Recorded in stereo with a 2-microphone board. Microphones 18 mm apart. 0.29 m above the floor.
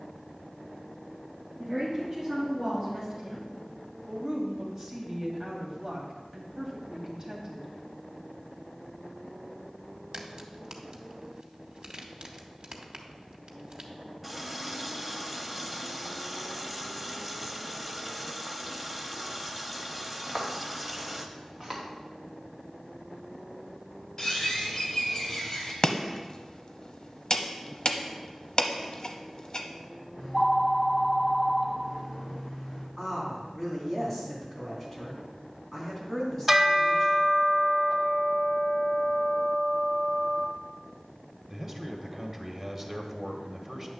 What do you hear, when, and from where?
1.6 s a woman speaking: 25° right (ahead or behind), 3.5 m; by 3.5 s 40° right (ahead or behind), 4 m
4.1 s a woman speaking: 30° right (ahead or behind), 1.9 m
10.1 s a crack: 50° right (ahead or behind), 0.9 m
14.2 s a running tap: 10° right (ahead or behind), 0.7 m
20.3 s footsteps: 45° right (ahead or behind), 3 m; by 21.8 s 15° right (ahead or behind), 2.5 m
24.2 s a bird: 25° left (ahead or behind), 1.8 m
25.8 s chopping: 45° left (ahead or behind), 0.7 m
30.2 s a phone ringing: 15° left (ahead or behind), 1.8 m
33.0 s a woman speaking: centre (ahead or behind), 3 m
36.5 s a bell: 15° right (ahead or behind), 1.6 m
41.5 s a man speaking: 20° right (ahead or behind), 0.9 m